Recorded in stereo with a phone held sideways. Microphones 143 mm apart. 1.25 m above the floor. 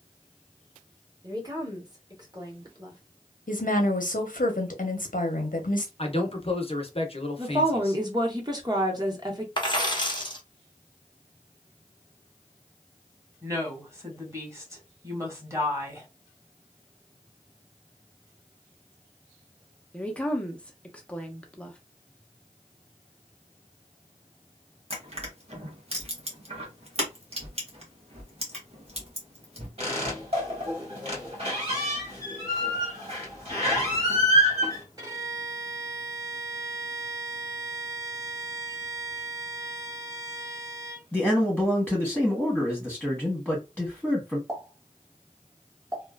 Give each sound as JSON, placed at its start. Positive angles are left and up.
{"t": 1.2, "sound": "a woman speaking", "side_deg": -30, "distance_m": 1.4}
{"t": 3.5, "sound": "a woman speaking", "side_deg": 70, "distance_m": 0.8}
{"t": 6.0, "sound": "a man speaking", "side_deg": 45, "distance_m": 0.7}
{"t": 7.4, "sound": "a woman speaking", "side_deg": -30, "distance_m": 0.9}
{"t": 9.6, "sound": "a dropped coin", "side_deg": 35, "distance_m": 0.8}
{"t": 13.4, "sound": "a woman speaking", "side_deg": -20, "distance_m": 1.6}
{"t": 19.9, "sound": "a woman speaking", "side_deg": 10, "distance_m": 0.7}
{"t": 24.9, "sound": "crushing", "side_deg": -45, "distance_m": 1.0}
{"t": 29.8, "sound": "a squeak", "side_deg": -45, "distance_m": 1.7}
{"t": 35.0, "sound": "a violin", "side_deg": -25, "distance_m": 1.4}
{"t": 41.1, "sound": "a man speaking", "side_deg": 0, "distance_m": 1.2}
{"t": 44.5, "sound": "a pop", "side_deg": -20, "distance_m": 1.3}